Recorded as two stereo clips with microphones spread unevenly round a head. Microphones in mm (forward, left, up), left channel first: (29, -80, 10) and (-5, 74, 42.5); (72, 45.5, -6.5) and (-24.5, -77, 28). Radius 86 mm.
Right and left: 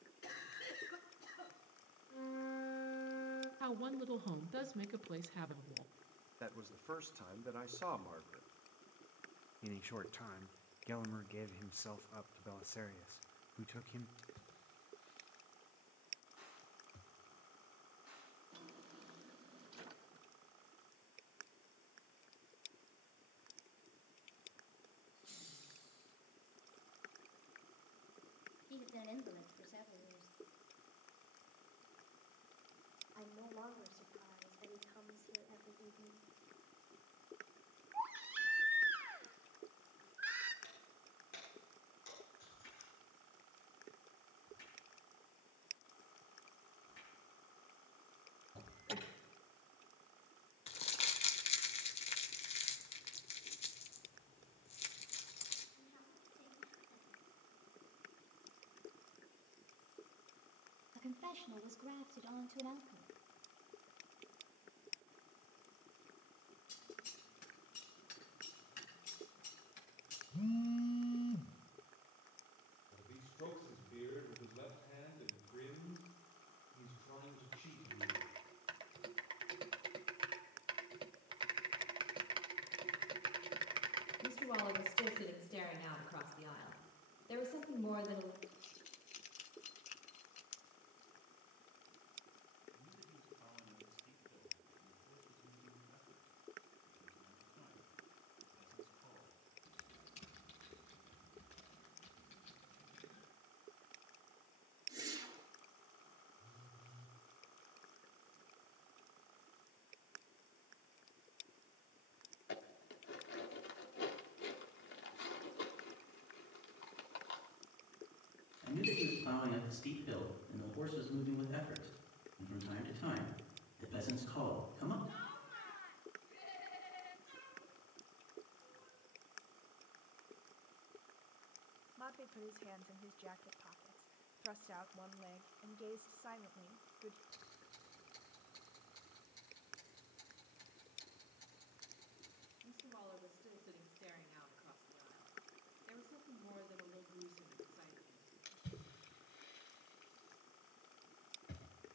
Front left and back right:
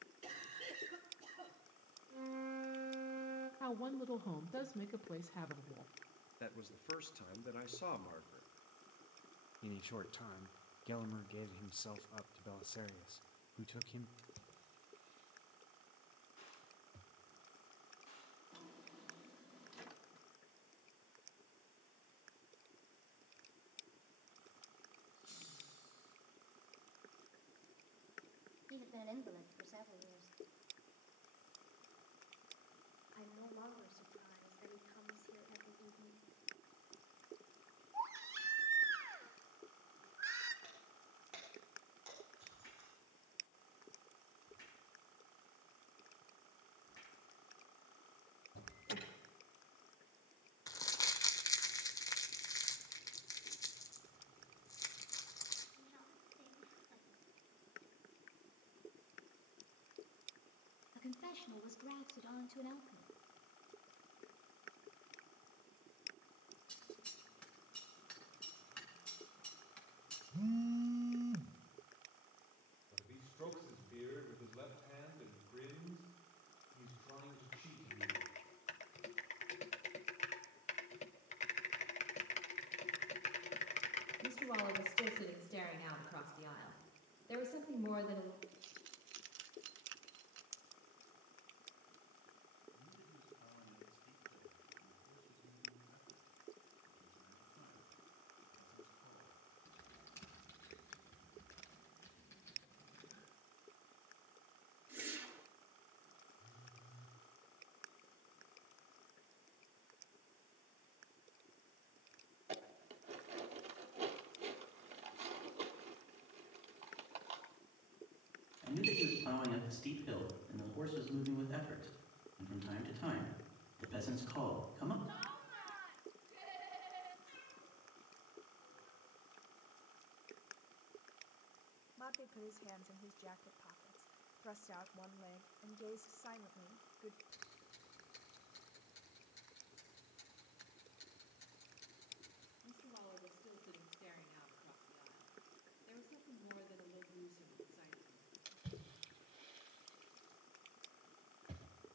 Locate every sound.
0.2 s a cough: 75° right, 3.5 m
2.1 s a flute: 95° right, 1.3 m
3.6 s a woman speaking: 125° left, 0.7 m
6.4 s a man speaking: 25° left, 1.1 m
9.6 s a man speaking: 5° right, 0.8 m
14.2 s a splash: 90° right, 1.5 m
16.4 s a gunshot: 15° left, 9 m
18.5 s a drawer: 150° left, 1.4 m
25.1 s laughter: 5° left, 8 m
28.7 s a woman speaking: 55° right, 2.5 m
33.1 s a woman speaking: 25° left, 3.5 m
37.9 s a baby crying: 170° left, 0.8 m
40.6 s breaking glass: 45° right, 7.5 m
42.5 s a crack: 15° right, 9 m
48.5 s an alarm: 45° left, 8.5 m
50.7 s crumpling: 20° right, 1.2 m
55.8 s a woman speaking: 40° right, 6.5 m
61.0 s a woman speaking: 55° left, 1.9 m
66.7 s scissors: 35° right, 3 m
70.3 s a phone buzzing: 55° right, 1.1 m
72.9 s a man speaking: 30° right, 3.5 m
77.5 s typing on a keyboard: 40° left, 1.1 m
84.2 s a woman speaking: 15° right, 3.5 m
88.4 s keys jangling: 125° right, 0.7 m
90.5 s a pop: 65° right, 0.7 m
92.7 s a man speaking: 15° left, 8 m
99.7 s typing on a keyboard: 25° right, 2.5 m
104.9 s a whoosh: 160° left, 0.9 m
106.4 s a phone buzzing: 45° left, 1.5 m
112.5 s dishes clattering: 80° right, 1.5 m
118.6 s a man speaking: 35° right, 8 m
125.0 s laughter: 55° right, 3 m
127.2 s a cat meowing: 35° left, 8 m
132.0 s a woman speaking: 10° left, 0.9 m
137.3 s ticking: 40° left, 8 m
142.6 s a woman speaking: 70° left, 2 m
148.4 s a splash: 70° right, 3 m